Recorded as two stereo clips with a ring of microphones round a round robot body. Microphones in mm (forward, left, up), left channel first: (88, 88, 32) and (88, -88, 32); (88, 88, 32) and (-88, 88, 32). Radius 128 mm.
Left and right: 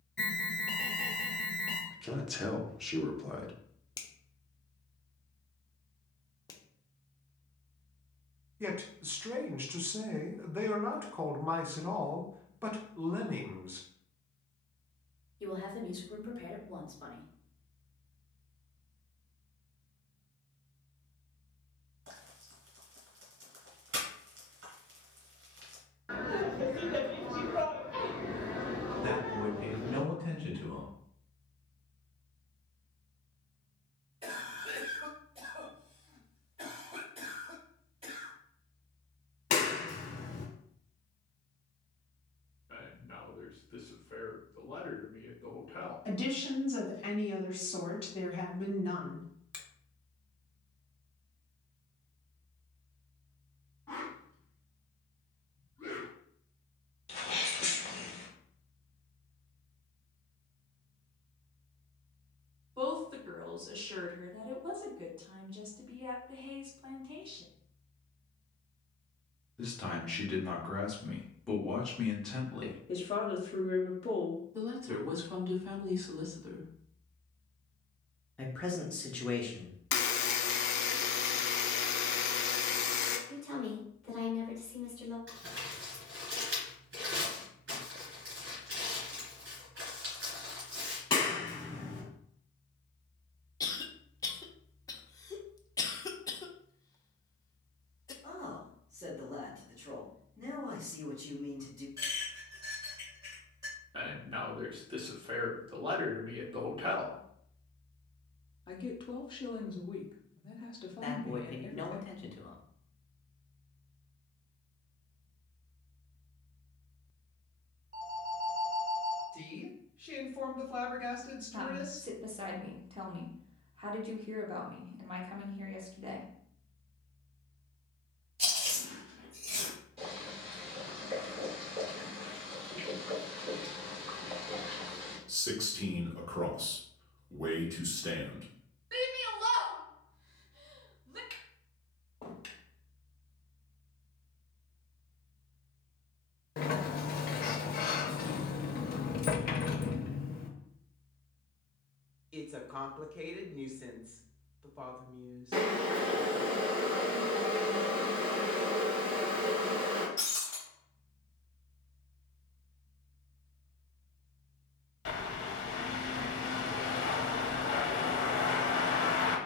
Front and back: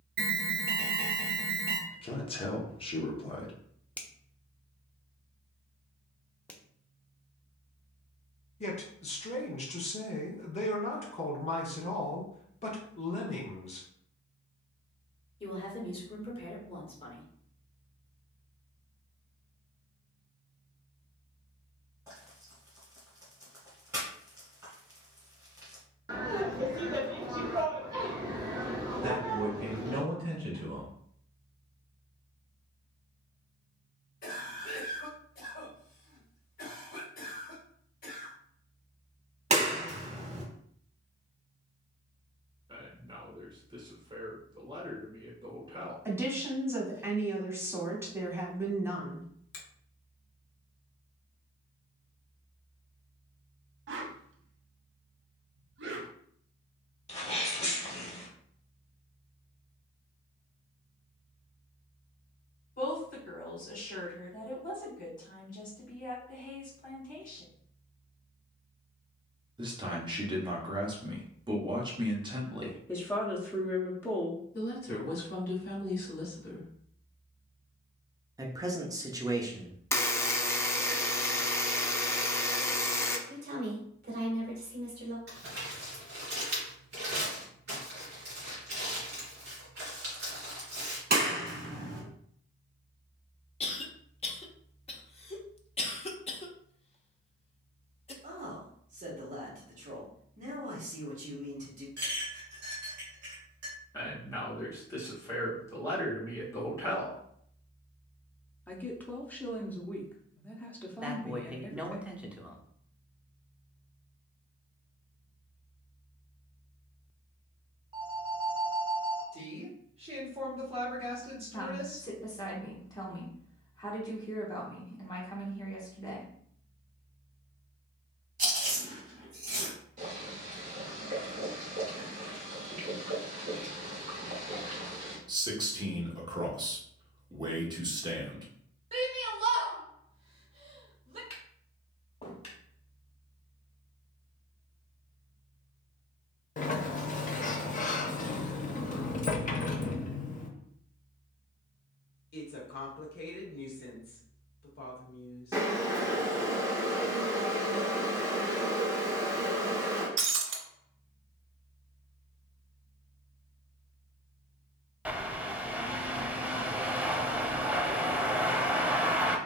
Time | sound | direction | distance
0.2 | an alarm | 175° left | 0.6 m
1.9 | a man speaking | 5° right | 0.8 m
4.0 | a finger snap | 70° left | 0.7 m
8.6 | a man speaking | 20° right | 1.1 m
15.4 | a woman speaking | 40° left | 1.6 m
22.1 | frying | 100° right | 1.3 m
26.1 | laughter | 160° right | 0.9 m
29.0 | a man speaking | 145° right | 1.8 m
34.2 | a cough | 35° right | 1.7 m
39.5 | a clap | 135° left | 0.9 m
42.7 | a man speaking | 135° left | 1.2 m
46.0 | a woman speaking | 115° left | 1.5 m
49.5 | a finger snap | 5° right | 1.3 m
53.9 | a whoosh | 170° left | 0.5 m
57.1 | a sneeze | 45° left | 1.6 m
62.8 | a woman speaking | 35° right | 2 m
69.6 | a man speaking | 175° left | 1.0 m
72.9 | a woman speaking | 70° left | 0.9 m
74.5 | a woman speaking | 15° right | 1.9 m
78.4 | a man speaking | 165° left | 0.7 m
79.9 | a buzzer | 75° left | 0.7 m
83.3 | a woman speaking | straight behind | 1.9 m
85.3 | crumpling | 130° right | 1.9 m
91.1 | a clap | 160° left | 2.0 m
93.6 | a cough | 30° left | 1.0 m
98.2 | a man speaking | 155° right | 1.8 m
102.0 | a clink | 160° right | 1.8 m
103.9 | a man speaking | 65° right | 1.3 m
108.7 | a woman speaking | 70° left | 1.0 m
111.0 | a man speaking | 100° left | 0.9 m
117.9 | a phone ringing | 120° right | 0.6 m
119.3 | a woman speaking | 165° right | 1.5 m
121.5 | a woman speaking | 60° right | 1.1 m
128.4 | chewing | 145° right | 2 m
130.0 | boiling | 140° right | 2 m
135.3 | a man speaking | 145° right | 1.0 m
138.9 | a shout | 125° right | 1.7 m
141.3 | tapping | 45° left | 1.8 m
146.6 | a sliding door | 50° left | 0.6 m
152.3 | a woman speaking | 5° right | 1.3 m
155.5 | boiling | 120° right | 0.9 m
160.2 | breaking glass | 170° left | 0.7 m
165.1 | a bird | 95° left | 0.9 m